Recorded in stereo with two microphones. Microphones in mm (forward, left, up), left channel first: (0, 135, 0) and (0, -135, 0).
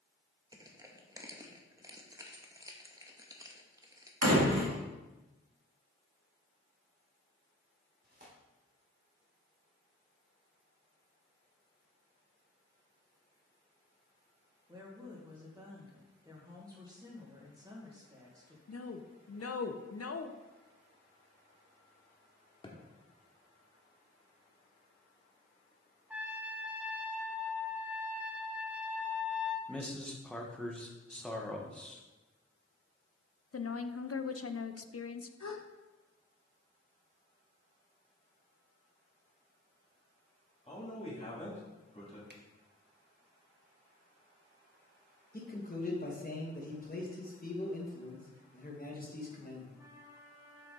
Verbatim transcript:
Where wood was abundant, their homes were similar in some respects to... No, no, no! Missus Parker's sorrows. The gnawing hunger which I now experience... Oh no, we haven't. He concluded by saying that he placed his feeble influence in Her Majesty's command.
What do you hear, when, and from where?
0.5 s crushing: 15° right (ahead or behind), 0.8 m
4.2 s a door slam: 75° right (ahead or behind), 1.7 m
8.0 s tearing paper: 35° right (ahead or behind), 1.8 m
14.7 s a woman speaking: 15° right (ahead or behind), 1.7 m
18.7 s a woman speaking: 65° left (ahead or behind), 0.5 m
22.6 s a thud: 20° left (ahead or behind), 1.0 m
26.1 s a trumpet: 5° right (ahead or behind), 0.8 m
29.7 s a man speaking: 5° left (ahead or behind), 1.0 m
33.5 s a woman speaking: 60° left (ahead or behind), 0.5 m
35.4 s a gasp: 75° left (ahead or behind), 0.7 m
40.7 s a man speaking: 25° left (ahead or behind), 2.5 m
42.3 s a finger snap: 40° right (ahead or behind), 0.9 m
45.3 s a man speaking: 35° left (ahead or behind), 1.5 m
49.7 s a flute: 10° right (ahead or behind), 0.9 m